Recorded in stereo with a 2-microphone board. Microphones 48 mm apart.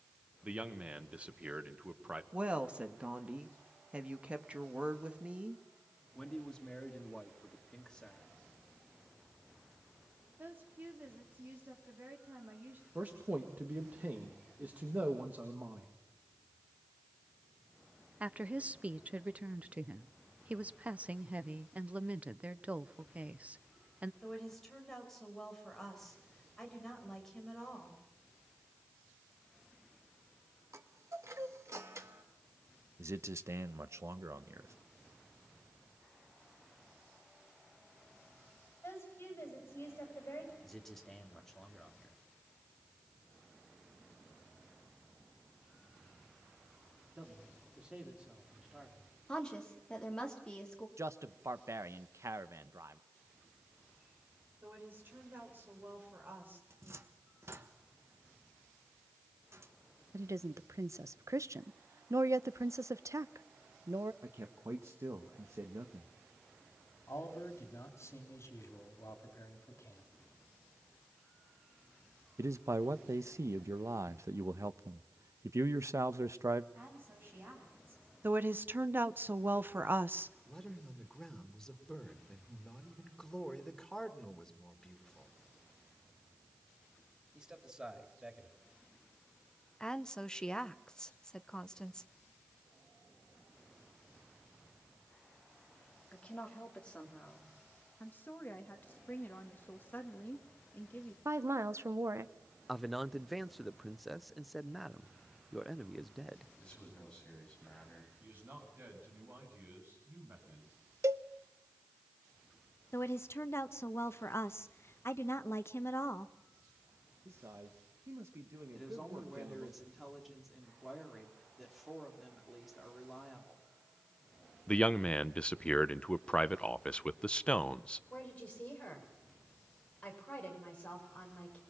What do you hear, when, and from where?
0.4 s a man speaking: 25° right (ahead or behind), 1.5 m
2.3 s a woman speaking: 25° right (ahead or behind), 1.6 m
6.2 s a man speaking: 10° left (ahead or behind), 1.7 m
10.4 s a woman speaking: 45° right (ahead or behind), 3 m
12.9 s a man speaking: 35° right (ahead or behind), 1.7 m
18.2 s a woman speaking: 30° right (ahead or behind), 0.6 m
24.2 s a woman speaking: 5° left (ahead or behind), 5 m
30.7 s a chime: 70° right (ahead or behind), 1.4 m
33.0 s a man speaking: 70° right (ahead or behind), 0.9 m
38.8 s a woman speaking: 50° left (ahead or behind), 9 m
40.6 s a man speaking: 5° left (ahead or behind), 3 m
47.1 s a man speaking: 20° right (ahead or behind), 4 m
49.3 s a woman speaking: 15° left (ahead or behind), 3 m
51.0 s a man speaking: 75° right (ahead or behind), 0.8 m
54.6 s a woman speaking: 45° right (ahead or behind), 6 m
56.7 s a cupboard door: 65° right (ahead or behind), 1.4 m
60.1 s a woman speaking: 85° right, 0.6 m
64.2 s a man speaking: 70° right (ahead or behind), 1.3 m
67.1 s a man speaking: 70° left (ahead or behind), 3.5 m
72.4 s a man speaking: 75° right (ahead or behind), 0.8 m
76.7 s a woman speaking: 50° right (ahead or behind), 7.5 m
78.2 s a woman speaking: 45° right (ahead or behind), 0.8 m
80.5 s a man speaking: 10° left (ahead or behind), 2.0 m
87.3 s a man speaking: 15° right (ahead or behind), 3 m
89.8 s a woman speaking: 15° left (ahead or behind), 0.8 m
96.1 s a woman speaking: 20° left (ahead or behind), 3.5 m
98.0 s a woman speaking: 35° left (ahead or behind), 2.5 m
101.2 s a woman speaking: 70° right (ahead or behind), 1.0 m
102.7 s a man speaking: centre (ahead or behind), 0.5 m
106.6 s a man speaking: 20° left (ahead or behind), 7.5 m
108.2 s a man speaking: 45° right (ahead or behind), 8 m
111.0 s a cowbell: 75° right (ahead or behind), 0.6 m
112.9 s a woman speaking: 60° left (ahead or behind), 0.8 m
117.2 s a man speaking: 65° right (ahead or behind), 1.6 m
118.7 s a woman speaking: 5° right (ahead or behind), 3.5 m
124.7 s a man speaking: 20° left (ahead or behind), 0.6 m
128.1 s a woman speaking: 25° left (ahead or behind), 6.5 m